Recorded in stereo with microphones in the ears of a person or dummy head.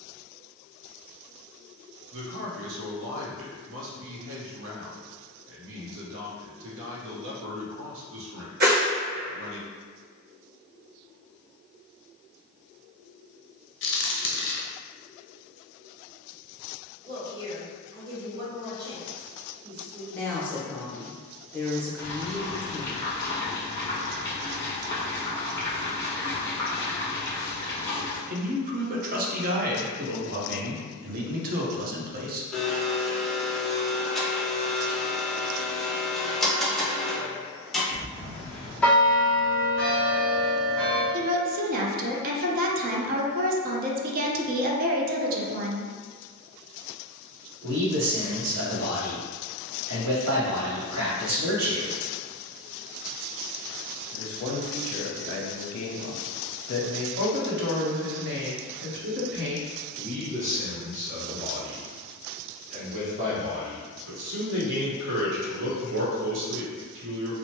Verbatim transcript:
The carcass or live bait must be hedged round, and means adopted to guide the leopard across the string. Ready? Look here, I'll give you one more chance. Now, said Bobby, there is a community team. Can you prove a trusty guide, little Huaping, and lead me to a pleasant place? He wrote soon after, and from that time our correspondence began to be a very diligent one. We the sins of the body, and with thy body practice virtue. There is one feature of the ideal game law that may open the door with his name, and through the paint lead the sins of the body, and with thy body. But soon they gained courage to look more closely at the peculiar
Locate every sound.
2.1 s a man speaking: 75° right (ahead or behind), 0.7 m
8.6 s a whoosh: 50° right (ahead or behind), 0.8 m
13.8 s a crack: 55° left (ahead or behind), 0.5 m
17.0 s a woman speaking: 25° right (ahead or behind), 1.6 m
20.1 s a woman speaking: 5° left (ahead or behind), 0.8 m
22.0 s boiling: 15° left (ahead or behind), 1.5 m
28.3 s a man speaking: 50° right (ahead or behind), 0.7 m
32.5 s a blender: centre (ahead or behind), 0.7 m
37.9 s a bell: 10° left (ahead or behind), 0.6 m
41.1 s a woman speaking: 50° right (ahead or behind), 0.6 m
47.6 s a man speaking: 70° right (ahead or behind), 0.8 m
54.1 s a man speaking: 60° left (ahead or behind), 0.6 m
57.2 s a woman speaking: 65° right (ahead or behind), 0.9 m
60.0 s a man speaking: 40° right (ahead or behind), 1.0 m
64.1 s a man speaking: 75° right (ahead or behind), 1.0 m